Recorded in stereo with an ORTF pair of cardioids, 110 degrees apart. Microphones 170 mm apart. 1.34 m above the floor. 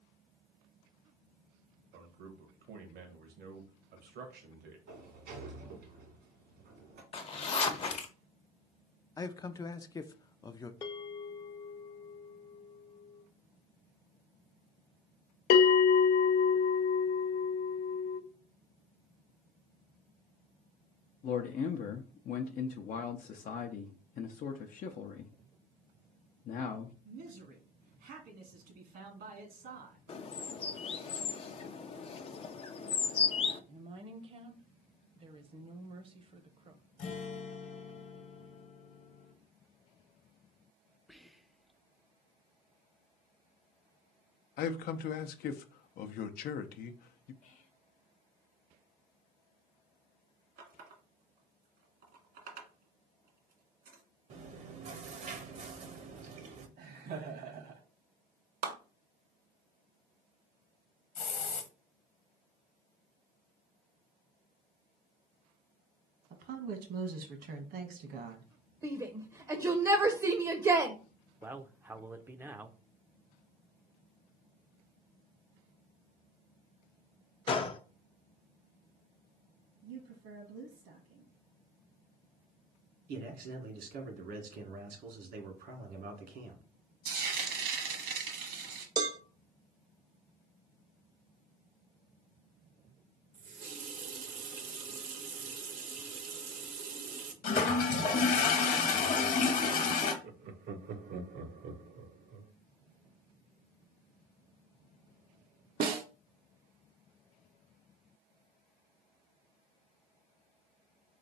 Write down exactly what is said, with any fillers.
a group of twenty men. There was no obstruction to it. I have come to ask if of your... Lord Amber went into wild society in a sort of chivalry. Now... Misery. Happiness is to be found by its side. In the mining camp, there is no mercy for the crook. I have come to ask if, of your charity, you... Upon which Moses returned thanks to God. Leaving, and you'll never see me again! Well, how will it be now? You prefer a blue stocking. He had accidentally discovered the redskin rascals as they were prowling about the camp.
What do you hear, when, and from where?
1.9 s a man speaking: 70° right, 1.3 m
4.9 s a sliding door: 70° right, 1.7 m
7.1 s a zipper: 35° left, 0.9 m
9.2 s a man speaking: 20° left, 0.5 m
10.8 s a bell: 20° left, 0.6 m
15.5 s a bell: 65° left, 1.0 m
21.2 s a man speaking: 55° left, 0.6 m
27.1 s a man speaking: 65° right, 1.6 m
30.1 s a bird: 35° left, 0.6 m
33.7 s a woman speaking: 35° right, 0.9 m
37.0 s a guitar: 50° left, 1.2 m
41.1 s whispering: straight ahead, 0.7 m
44.6 s a man speaking: 65° left, 0.6 m
47.4 s whispering: 50° left, 1.1 m
50.6 s a running tap: 65° right, 1.6 m
54.3 s chewing: 45° right, 0.9 m
56.8 s laughter: 65° right, 1.4 m
58.6 s a clap: 70° right, 1.2 m
61.1 s a hiss: 50° left, 1.2 m
66.3 s a woman speaking: 60° right, 1.3 m
68.8 s a shout: 20° right, 0.7 m
71.4 s a man speaking: 10° right, 0.6 m
77.5 s a gunshot: 30° left, 0.6 m
79.8 s a woman speaking: 65° right, 1.4 m
83.1 s a man speaking: 65° right, 1.7 m
87.0 s frying: 65° right, 1.5 m
89.0 s a cowbell: 25° right, 0.5 m
93.3 s a running tap: 55° right, 0.9 m
97.4 s a toilet flushing: 50° left, 1.2 m
100.2 s laughter: 65° right, 0.9 m
105.8 s a snare drum: 70° right, 0.9 m